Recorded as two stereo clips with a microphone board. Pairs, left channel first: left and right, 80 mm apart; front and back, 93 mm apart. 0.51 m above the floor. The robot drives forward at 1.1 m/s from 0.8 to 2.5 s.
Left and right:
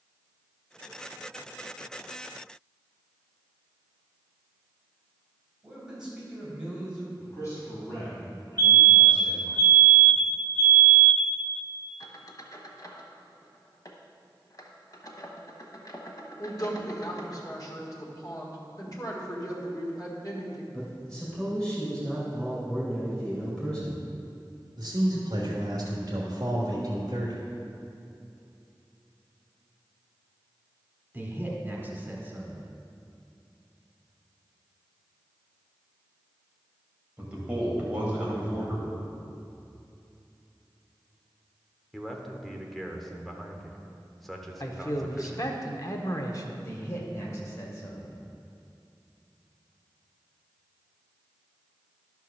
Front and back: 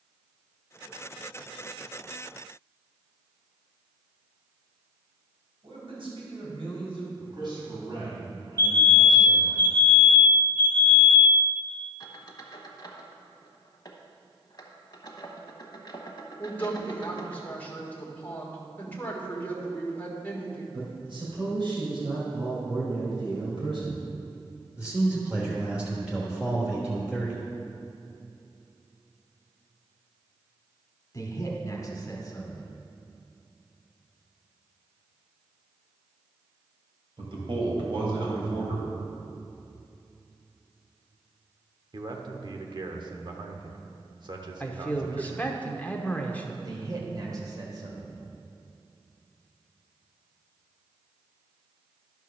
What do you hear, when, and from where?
5.6 s a man speaking: 170° right, 3.5 m
7.2 s a man speaking: 140° left, 3 m
8.6 s a fire alarm: 150° left, 2.5 m
12.0 s a squeak: 45° left, 1.0 m
16.4 s a woman speaking: 70° left, 1.6 m
20.7 s a man speaking: 170° left, 2.5 m
24.8 s a man speaking: 105° right, 1.4 m
31.1 s a man speaking: 35° right, 1.5 m
37.2 s a man speaking: 160° right, 2.5 m
41.9 s a man speaking: straight behind, 1.0 m
44.6 s a man speaking: 70° left, 1.0 m
46.6 s a man speaking: 140° left, 2 m